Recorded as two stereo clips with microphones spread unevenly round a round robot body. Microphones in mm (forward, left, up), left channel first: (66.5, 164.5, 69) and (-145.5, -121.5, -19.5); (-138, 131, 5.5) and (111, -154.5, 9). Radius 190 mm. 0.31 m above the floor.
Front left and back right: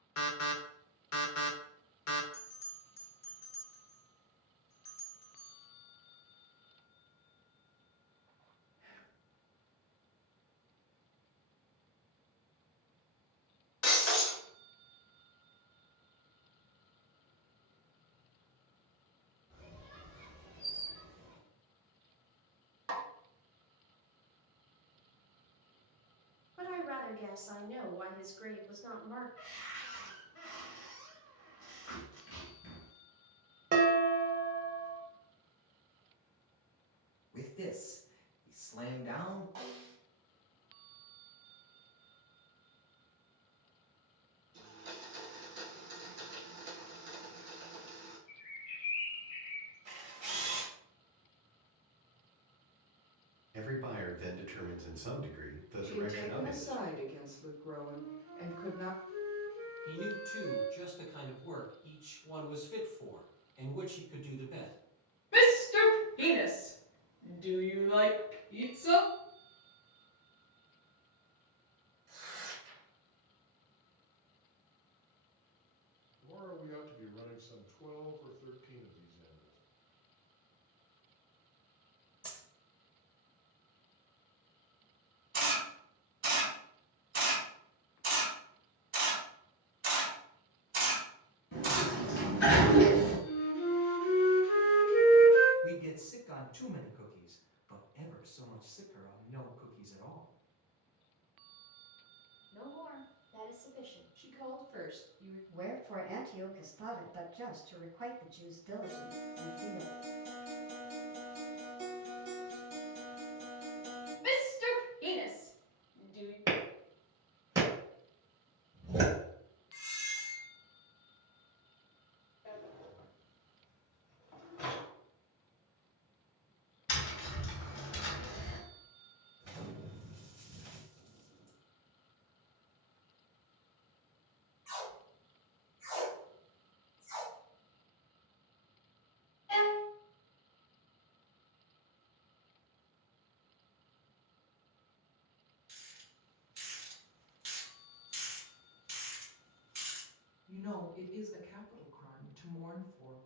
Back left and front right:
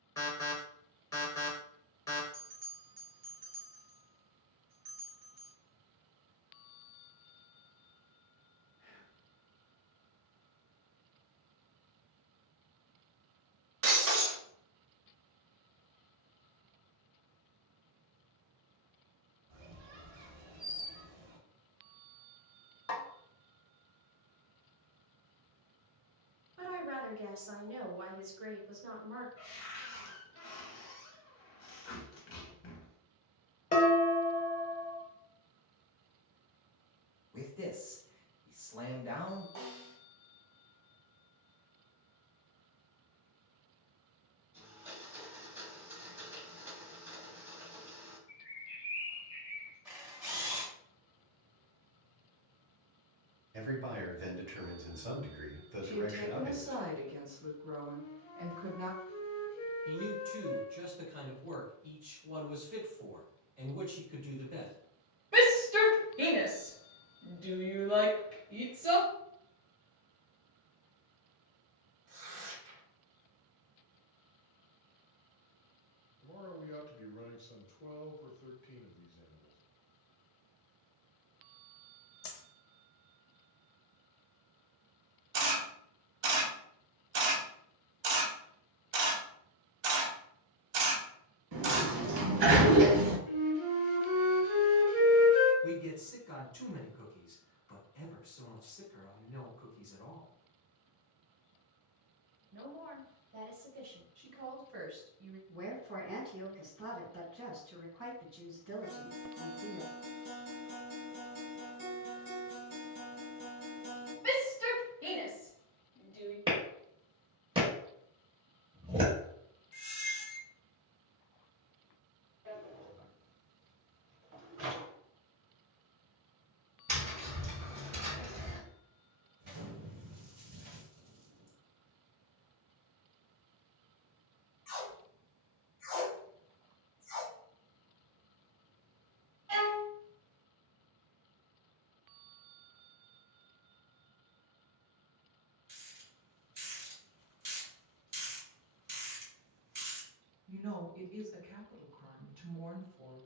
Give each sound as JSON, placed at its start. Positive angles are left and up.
{"t": 0.2, "sound": "an alarm", "azimuth_deg": 60, "distance_m": 0.6}
{"t": 2.3, "sound": "a bell", "azimuth_deg": 0, "distance_m": 0.8}
{"t": 8.8, "sound": "whispering", "azimuth_deg": 100, "distance_m": 1.3}
{"t": 13.8, "sound": "breaking glass", "azimuth_deg": -5, "distance_m": 0.7}
{"t": 19.5, "sound": "a squeak", "azimuth_deg": -35, "distance_m": 0.6}
{"t": 22.9, "sound": "a snare drum", "azimuth_deg": -175, "distance_m": 0.8}
{"t": 26.6, "sound": "a woman speaking", "azimuth_deg": -55, "distance_m": 1.0}
{"t": 29.4, "sound": "a cupboard door", "azimuth_deg": 115, "distance_m": 0.9}
{"t": 33.7, "sound": "dishes clattering", "azimuth_deg": -165, "distance_m": 0.7}
{"t": 37.3, "sound": "a man speaking", "azimuth_deg": 20, "distance_m": 0.9}
{"t": 39.5, "sound": "a snare drum", "azimuth_deg": -85, "distance_m": 1.2}
{"t": 44.5, "sound": "a blender", "azimuth_deg": -130, "distance_m": 1.1}
{"t": 48.3, "sound": "a bird", "azimuth_deg": 60, "distance_m": 0.5}
{"t": 49.9, "sound": "a camera shutter", "azimuth_deg": -135, "distance_m": 1.1}
{"t": 53.5, "sound": "a man speaking", "azimuth_deg": -95, "distance_m": 1.1}
{"t": 55.8, "sound": "a woman speaking", "azimuth_deg": -20, "distance_m": 1.0}
{"t": 57.9, "sound": "a flute", "azimuth_deg": 155, "distance_m": 0.8}
{"t": 59.9, "sound": "a man speaking", "azimuth_deg": -20, "distance_m": 1.2}
{"t": 65.3, "sound": "a shout", "azimuth_deg": -5, "distance_m": 1.1}
{"t": 72.1, "sound": "tearing paper", "azimuth_deg": -90, "distance_m": 1.0}
{"t": 76.2, "sound": "a man speaking", "azimuth_deg": 150, "distance_m": 1.0}
{"t": 82.2, "sound": "a dropped coin", "azimuth_deg": 135, "distance_m": 0.8}
{"t": 85.3, "sound": "a camera shutter", "azimuth_deg": -65, "distance_m": 0.8}
{"t": 91.5, "sound": "a sliding door", "azimuth_deg": -15, "distance_m": 0.7}
{"t": 93.3, "sound": "a flute", "azimuth_deg": 25, "distance_m": 1.3}
{"t": 95.6, "sound": "a man speaking", "azimuth_deg": 80, "distance_m": 1.1}
{"t": 102.5, "sound": "a woman speaking", "azimuth_deg": -45, "distance_m": 1.1}
{"t": 104.2, "sound": "a woman speaking", "azimuth_deg": -90, "distance_m": 1.2}
{"t": 105.5, "sound": "a woman speaking", "azimuth_deg": -80, "distance_m": 1.7}
{"t": 108.8, "sound": "a guitar", "azimuth_deg": -95, "distance_m": 1.7}
{"t": 114.2, "sound": "a shout", "azimuth_deg": 50, "distance_m": 1.3}
{"t": 116.5, "sound": "a clap", "azimuth_deg": -110, "distance_m": 0.7}
{"t": 119.7, "sound": "a squeak", "azimuth_deg": 180, "distance_m": 0.6}
{"t": 122.5, "sound": "a drawer", "azimuth_deg": 10, "distance_m": 1.2}
{"t": 126.9, "sound": "tapping", "azimuth_deg": 25, "distance_m": 0.8}
{"t": 129.4, "sound": "an explosion", "azimuth_deg": -90, "distance_m": 1.6}
{"t": 134.7, "sound": "tape being pulled", "azimuth_deg": 130, "distance_m": 1.0}
{"t": 139.5, "sound": "a violin", "azimuth_deg": 5, "distance_m": 0.7}
{"t": 145.7, "sound": "a rattle", "azimuth_deg": -105, "distance_m": 1.5}
{"t": 150.5, "sound": "a woman speaking", "azimuth_deg": 25, "distance_m": 1.5}